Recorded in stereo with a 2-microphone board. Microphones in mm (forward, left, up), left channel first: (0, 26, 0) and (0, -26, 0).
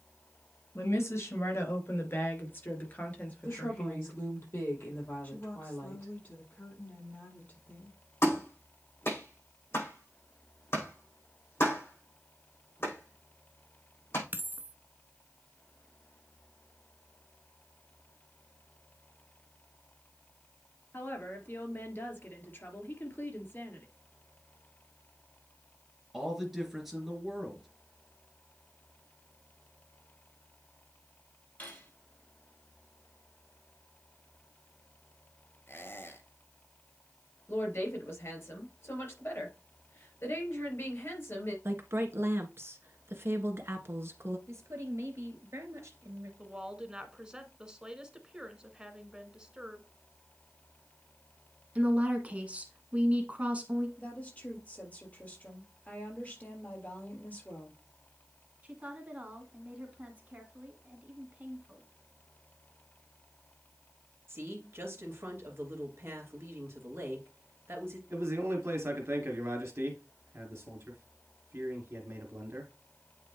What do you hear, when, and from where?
0.8 s a woman speaking: 60° left (ahead or behind), 2.5 m; by 4.2 s 20° left (ahead or behind), 2.5 m
3.4 s a woman speaking: 50° left (ahead or behind), 4 m
5.2 s a woman speaking: 30° left (ahead or behind), 4.5 m
8.2 s a clap: 50° left (ahead or behind), 6 m
14.3 s a dropped coin: 40° right (ahead or behind), 0.7 m
20.9 s a woman speaking: 40° left (ahead or behind), 2 m
26.1 s a man speaking: 5° right (ahead or behind), 2.5 m
31.6 s cutlery clinking: 35° left (ahead or behind), 2.5 m
35.7 s a squeak: 45° left (ahead or behind), 1.3 m
37.5 s a woman speaking: 50° left (ahead or behind), 3.5 m
41.6 s a woman speaking: 50° right (ahead or behind), 1.7 m
44.5 s a woman speaking: 60° right (ahead or behind), 2.5 m
46.4 s a woman speaking: 15° right (ahead or behind), 1.2 m
51.8 s a woman speaking: 25° right (ahead or behind), 1.3 m
54.0 s a woman speaking: 25° left (ahead or behind), 3.5 m
58.6 s a woman speaking: 30° right (ahead or behind), 1.8 m
64.3 s a woman speaking: 50° right (ahead or behind), 3 m
68.1 s a man speaking: 50° right (ahead or behind), 2.5 m